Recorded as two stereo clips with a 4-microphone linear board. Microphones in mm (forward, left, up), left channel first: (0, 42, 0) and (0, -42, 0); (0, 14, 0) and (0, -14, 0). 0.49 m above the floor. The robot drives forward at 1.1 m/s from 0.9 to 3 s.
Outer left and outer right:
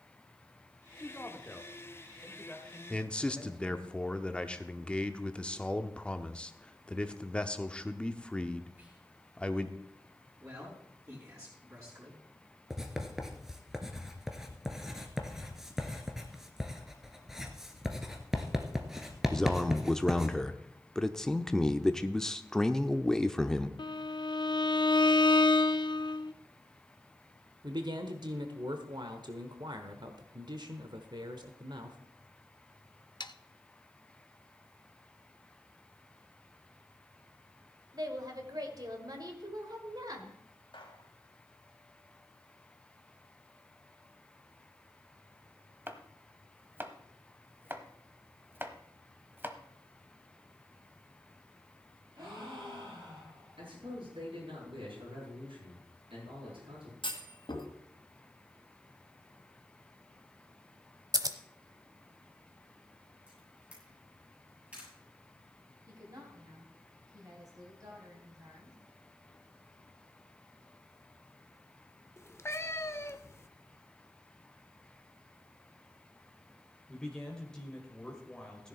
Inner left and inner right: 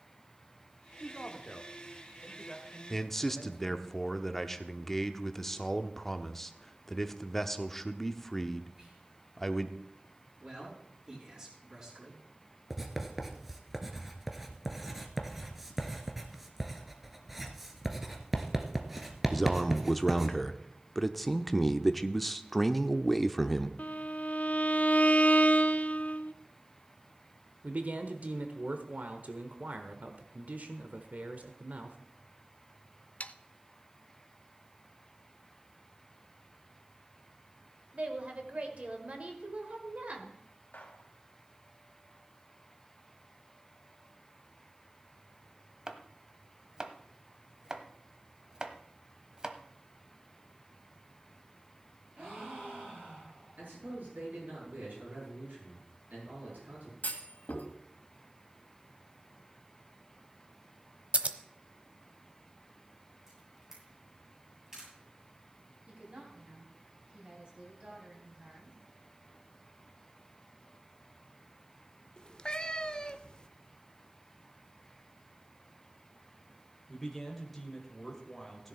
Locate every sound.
1.0 s a man speaking: 20° left (ahead or behind), 1.3 m; by 3.9 s 10° left (ahead or behind), 2.5 m
2.9 s a man speaking: 10° left (ahead or behind), 0.9 m
8.8 s whispering: 25° right (ahead or behind), 8.5 m
10.4 s a man speaking: 35° right (ahead or behind), 6 m
12.7 s writing: 5° right (ahead or behind), 1.6 m
19.3 s a man speaking: 5° left (ahead or behind), 0.7 m
23.8 s a violin: 60° left (ahead or behind), 0.5 m
27.6 s a man speaking: 55° right (ahead or behind), 1.1 m
33.2 s sawing: 55° left (ahead or behind), 0.5 m
37.9 s a woman speaking: 45° right (ahead or behind), 1.8 m
40.7 s a gunshot: 70° left (ahead or behind), 3 m
45.9 s chopping: 25° right (ahead or behind), 0.9 m
52.1 s a gasp: 55° right (ahead or behind), 9 m
53.6 s a man speaking: 75° right (ahead or behind), 10 m
57.0 s a clunk: 65° left (ahead or behind), 2 m
61.1 s scissors: 40° right (ahead or behind), 0.9 m
63.3 s a camera shutter: 15° right (ahead or behind), 7.5 m
65.9 s a woman speaking: 40° right (ahead or behind), 4 m
72.2 s a cat meowing: 30° left (ahead or behind), 0.7 m
76.9 s a man speaking: 10° left (ahead or behind), 2.0 m